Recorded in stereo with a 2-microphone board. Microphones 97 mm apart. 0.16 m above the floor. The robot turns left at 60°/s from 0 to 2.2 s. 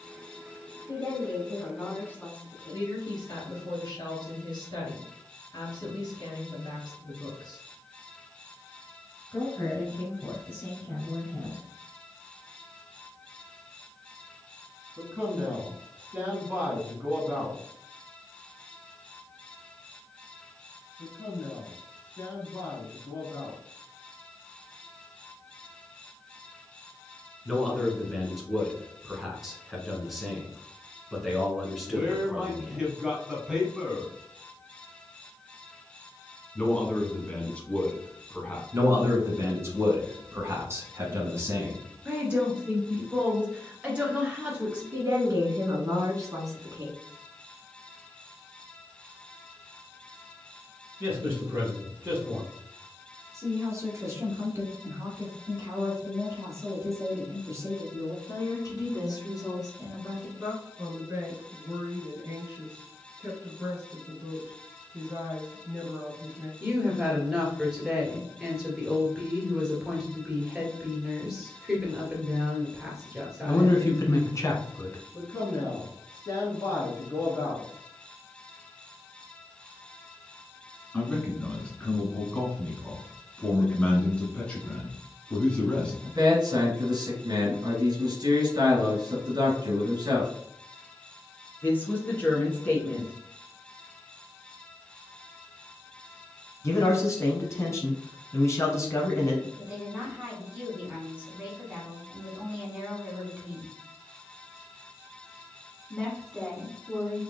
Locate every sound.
0.9 s a woman speaking: 115° left, 1.8 m; by 2.8 s 35° left, 1.8 m
2.7 s a woman speaking: 50° left (ahead or behind), 2.5 m
9.3 s a woman speaking: 30° left (ahead or behind), 2.5 m
15.0 s a man speaking: 20° right (ahead or behind), 1.5 m
21.0 s a man speaking: 20° left (ahead or behind), 2.5 m
27.4 s a man speaking: centre (ahead or behind), 1.4 m
31.8 s a man speaking: 5° right (ahead or behind), 1.6 m
36.5 s a man speaking: 15° left (ahead or behind), 1.2 m
38.7 s a man speaking: 30° right (ahead or behind), 1.2 m
42.0 s a woman speaking: 15° right (ahead or behind), 2 m
44.9 s a woman speaking: 35° right (ahead or behind), 1.5 m
51.0 s a man speaking: 30° right (ahead or behind), 1.6 m
53.3 s a woman speaking: 30° right (ahead or behind), 1.6 m
58.3 s a woman speaking: 45° left (ahead or behind), 2.0 m
60.4 s a woman speaking: 20° right (ahead or behind), 2 m
66.6 s a woman speaking: 5° right (ahead or behind), 2 m
73.5 s a man speaking: 35° left (ahead or behind), 1.2 m
75.1 s a man speaking: 35° left (ahead or behind), 1.9 m
80.9 s a man speaking: 15° left (ahead or behind), 2 m
86.0 s a man speaking: 50° right (ahead or behind), 1.7 m
91.6 s a woman speaking: 25° left (ahead or behind), 1.9 m
96.6 s a man speaking: 35° left (ahead or behind), 1.3 m
99.6 s a woman speaking: 15° right (ahead or behind), 1.7 m
105.9 s a woman speaking: 5° left (ahead or behind), 1.6 m